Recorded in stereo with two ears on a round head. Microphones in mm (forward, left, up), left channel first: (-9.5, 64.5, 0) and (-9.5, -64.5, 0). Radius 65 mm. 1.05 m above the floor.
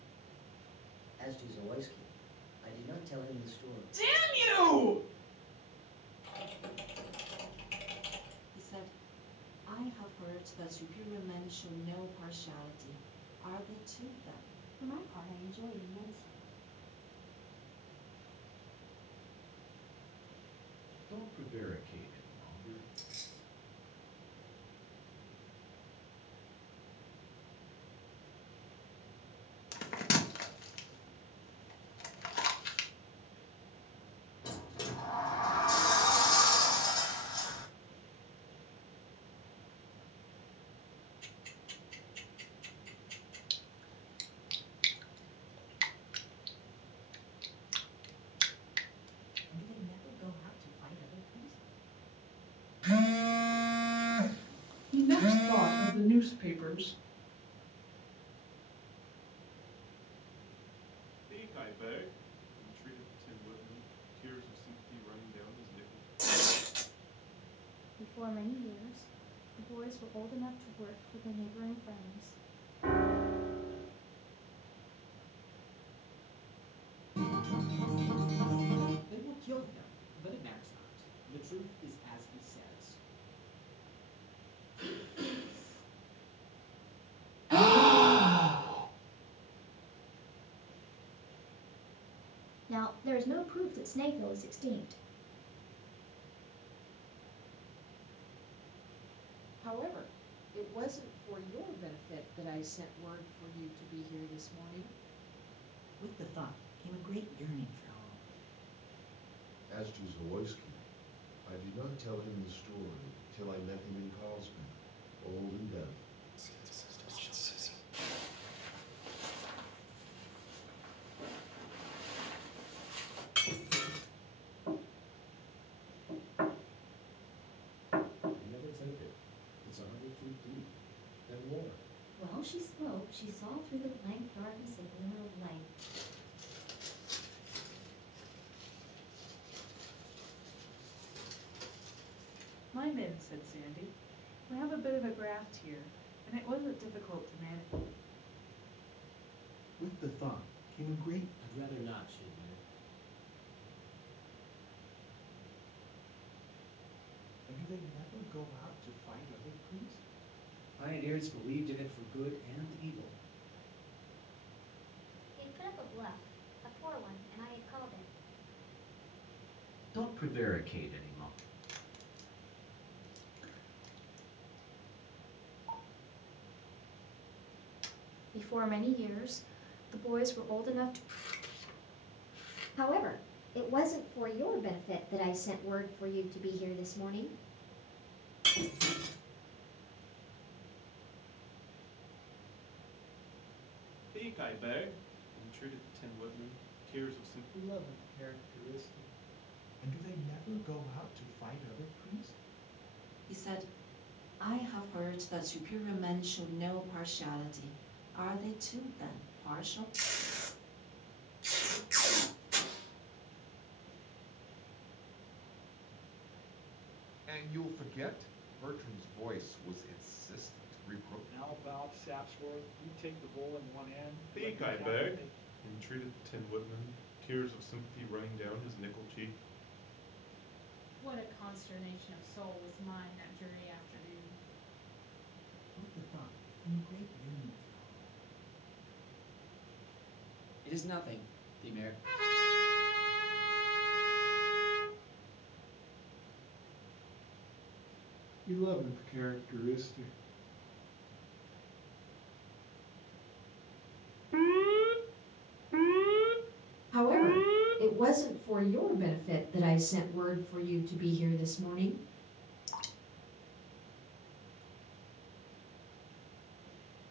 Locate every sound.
1.2 s a man speaking: 65° right (ahead or behind), 3 m
3.9 s a shout: 70° right (ahead or behind), 2.5 m
6.2 s typing on a keyboard: 45° left (ahead or behind), 1.3 m
8.6 s a woman speaking: 35° right (ahead or behind), 1.9 m
14.8 s a woman speaking: 30° right (ahead or behind), 1.7 m
21.1 s a man speaking: 75° right (ahead or behind), 2.5 m
22.9 s keys jangling: 55° right (ahead or behind), 2.0 m
29.7 s a bell: 70° left (ahead or behind), 0.7 m
34.4 s a sliding door: 30° left (ahead or behind), 0.7 m
41.2 s ticking: 60° right (ahead or behind), 3 m
43.5 s a splash: 35° right (ahead or behind), 0.5 m
49.5 s a man speaking: 55° right (ahead or behind), 2.5 m
52.8 s a phone buzzing: 35° right (ahead or behind), 0.5 m
54.9 s a woman speaking: 80° right, 2.5 m
61.3 s a man speaking: 40° right (ahead or behind), 1.1 m
66.2 s tearing paper: 30° right (ahead or behind), 1.3 m
68.0 s a woman speaking: 10° left (ahead or behind), 0.6 m
72.8 s a piano: 75° right (ahead or behind), 1.6 m
77.2 s a guitar: 40° right (ahead or behind), 0.6 m
79.1 s a man speaking: 40° right (ahead or behind), 2 m
84.8 s throat clearing: 65° right (ahead or behind), 2.5 m
87.5 s a gasp: 30° right (ahead or behind), 0.6 m
92.7 s a woman speaking: 75° right (ahead or behind), 1.9 m
99.6 s a woman speaking: 25° right (ahead or behind), 0.6 m
106.0 s a man speaking: 50° right (ahead or behind), 0.8 m
109.7 s a man speaking: 65° right (ahead or behind), 3 m
116.4 s whispering: 50° right (ahead or behind), 0.6 m
117.9 s a zipper: 45° right (ahead or behind), 1.0 m
123.3 s breaking glass: 10° left (ahead or behind), 1.0 m
124.7 s knocking: 85° right, 1.3 m
128.4 s a man speaking: 60° right (ahead or behind), 1.9 m
132.2 s a woman speaking: 75° right (ahead or behind), 2.5 m
135.8 s footsteps: 50° left (ahead or behind), 1.6 m; by 142.6 s 55° right (ahead or behind), 3 m
142.7 s a woman speaking: 20° right (ahead or behind), 1.0 m
147.7 s a thud: 55° right (ahead or behind), 2.5 m
149.8 s a man speaking: 65° left (ahead or behind), 1.6 m
151.4 s a man speaking: 45° right (ahead or behind), 2.5 m
157.5 s a man speaking: 20° right (ahead or behind), 0.9 m
160.8 s a man speaking: 75° right (ahead or behind), 2.5 m
165.4 s a woman speaking: 30° right (ahead or behind), 1.4 m
169.9 s a man speaking: 60° left (ahead or behind), 1.7 m
171.4 s a crack: 35° right (ahead or behind), 0.6 m
178.3 s a woman speaking: 85° right, 0.8 m
181.1 s scissors: 35° left (ahead or behind), 0.6 m
182.8 s a woman speaking: 55° left (ahead or behind), 0.5 m
188.4 s breaking glass: 40° right (ahead or behind), 2.0 m
194.1 s a man speaking: 45° right (ahead or behind), 1.1 m
197.5 s a man speaking: 50° right (ahead or behind), 1.9 m
199.8 s a man speaking: 60° left (ahead or behind), 1.4 m
203.3 s a woman speaking: 65° right (ahead or behind), 1.4 m
209.9 s tape being pulled: 75° right (ahead or behind), 1.2 m
212.6 s a snare drum: 55° right (ahead or behind), 1.6 m
217.3 s a man speaking: 10° right (ahead or behind), 0.7 m
221.3 s a man speaking: 70° right (ahead or behind), 2.5 m
224.3 s a man speaking: 50° left (ahead or behind), 0.7 m
231.0 s a woman speaking: 20° left (ahead or behind), 1.2 m
235.8 s a man speaking: 45° right (ahead or behind), 2.5 m
240.7 s a man speaking: 50° left (ahead or behind), 0.8 m
242.0 s a trumpet: 70° right (ahead or behind), 2 m
248.5 s a man speaking: 70° right (ahead or behind), 1.6 m
254.3 s an alarm: 70° right (ahead or behind), 0.5 m
256.9 s a woman speaking: 80° right, 2.5 m
262.7 s dripping: 55° left (ahead or behind), 0.5 m